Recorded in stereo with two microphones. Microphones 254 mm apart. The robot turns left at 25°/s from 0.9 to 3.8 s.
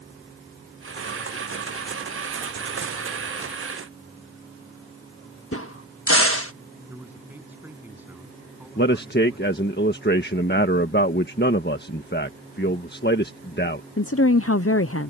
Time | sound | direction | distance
5.5 | a crack | 60° left (ahead or behind) | ?
6.9 | a man speaking | 5° right (ahead or behind) | ?
8.8 | a man speaking | 40° left (ahead or behind) | ?
14.0 | a woman speaking | 60° left (ahead or behind) | ?